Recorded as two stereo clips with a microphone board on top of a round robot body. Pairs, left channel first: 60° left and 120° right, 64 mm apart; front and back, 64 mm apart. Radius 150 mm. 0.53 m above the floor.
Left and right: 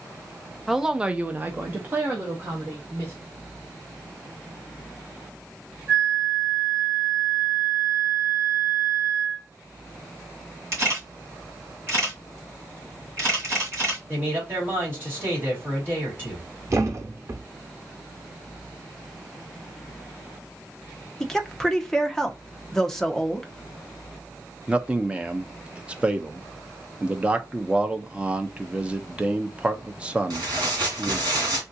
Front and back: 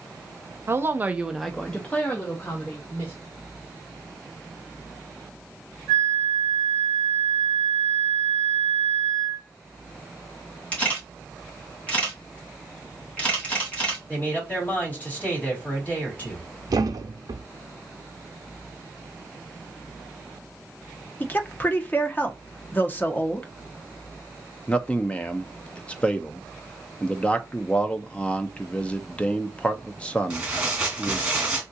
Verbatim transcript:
How long are you and I going to play our little comedy, Miss? They made up their minds to stay there for a day or two. He kept pretty fair health, though so old. Nothing, ma'am. It's fatal. And the doctor waddled on to visit Dame Partlet's son, who was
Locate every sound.
0.7 s a woman speaking: 155° left, 0.8 m; by 3.1 s 55° right, 2.0 m
5.9 s a flute: 70° right, 2.5 m
10.7 s a camera shutter: 70° right, 2 m
14.1 s a man speaking: 65° right, 2.5 m
16.7 s a thud: 165° right, 0.8 m
21.2 s a woman speaking: 15° right, 0.9 m
24.7 s a man speaking: 60° right, 0.7 m
30.3 s tearing paper: 105° right, 1.7 m